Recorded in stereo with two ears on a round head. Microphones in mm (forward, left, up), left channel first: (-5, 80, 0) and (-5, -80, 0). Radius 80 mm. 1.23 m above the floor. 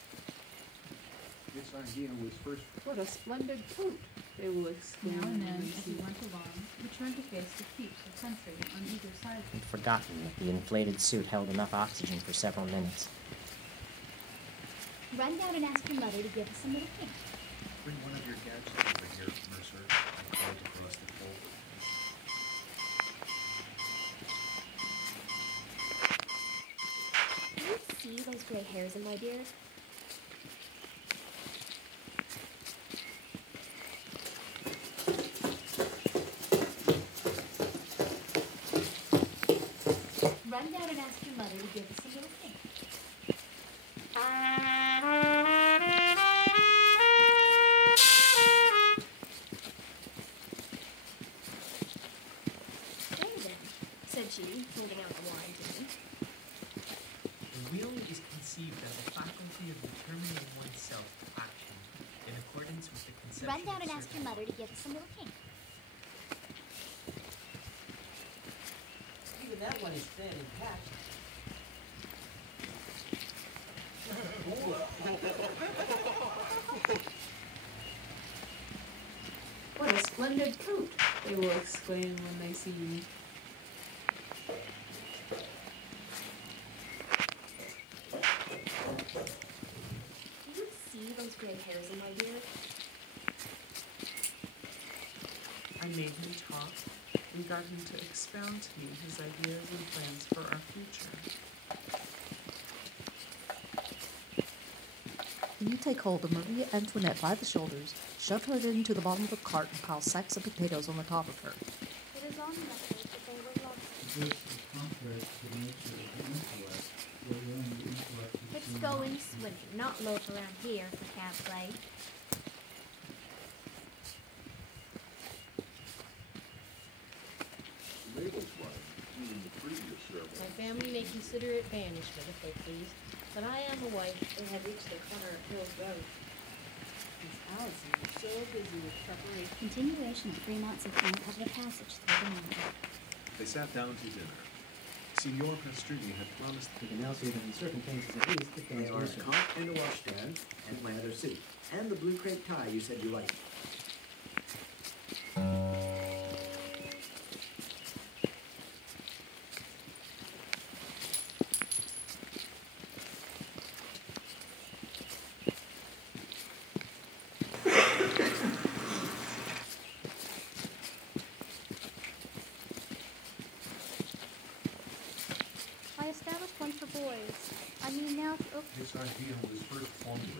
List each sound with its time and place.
1.5 s a man speaking: 5° left (ahead or behind), 1.5 m
2.9 s a woman speaking: 50° right (ahead or behind), 0.9 m
5.0 s a woman speaking: 10° right (ahead or behind), 2 m
9.5 s a man speaking: 25° right (ahead or behind), 0.7 m
15.1 s a woman speaking: 45° right (ahead or behind), 0.7 m
17.8 s a man speaking: 70° left (ahead or behind), 1.6 m
20.3 s a squeak: 10° left (ahead or behind), 3.5 m
21.8 s an alarm clock: 40° right (ahead or behind), 4 m
27.6 s a woman speaking: 40° right (ahead or behind), 0.6 m
34.2 s running footsteps: 20° right (ahead or behind), 4.5 m
40.4 s a woman speaking: 10° right (ahead or behind), 2.5 m
44.1 s a trumpet: 40° left (ahead or behind), 0.8 m
48.0 s a hiss: 40° left (ahead or behind), 0.9 m
53.2 s a woman speaking: 70° left (ahead or behind), 0.9 m
57.5 s a man speaking: 75° left (ahead or behind), 2.5 m
63.4 s a woman speaking: 5° left (ahead or behind), 0.8 m
69.4 s a man speaking: 35° right (ahead or behind), 7.5 m
74.0 s laughter: 65° right (ahead or behind), 0.9 m
79.8 s a woman speaking: 15° right (ahead or behind), 4 m
84.1 s footsteps: 30° right (ahead or behind), 5 m; by 90.3 s 35° right (ahead or behind), 10.5 m
90.5 s a woman speaking: 65° right (ahead or behind), 2.5 m
93.8 s a crack: 25° right (ahead or behind), 8.5 m
95.8 s a woman speaking: 85° left, 1.6 m
101.7 s an alarm clock: 20° left (ahead or behind), 1.9 m
105.6 s a woman speaking: 20° right (ahead or behind), 0.6 m
112.1 s a woman speaking: 20° left (ahead or behind), 0.9 m
114.0 s a man speaking: 40° right (ahead or behind), 7 m
118.5 s a woman speaking: 10° left (ahead or behind), 1.6 m
122.3 s a crack: 15° right (ahead or behind), 0.6 m
128.0 s a man speaking: 25° right (ahead or behind), 9.5 m
130.4 s a woman speaking: 40° left (ahead or behind), 0.9 m
134.3 s a woman speaking: 35° right (ahead or behind), 4 m
137.2 s a woman speaking: 40° left (ahead or behind), 0.9 m
139.6 s a woman speaking: 35° right (ahead or behind), 1.0 m
143.4 s a man speaking: 65° left (ahead or behind), 1.6 m
146.8 s a man speaking: 10° right (ahead or behind), 3 m
148.8 s a man speaking: 75° left (ahead or behind), 3.5 m
155.4 s a guitar: 10° left (ahead or behind), 5 m
161.1 s a clink: 45° right (ahead or behind), 4 m
167.5 s a cough: 5° right (ahead or behind), 0.6 m
172.0 s a finger snap: centre (ahead or behind), 5.5 m
176.0 s a woman speaking: 15° right (ahead or behind), 0.6 m
178.7 s a man speaking: 10° left (ahead or behind), 5.5 m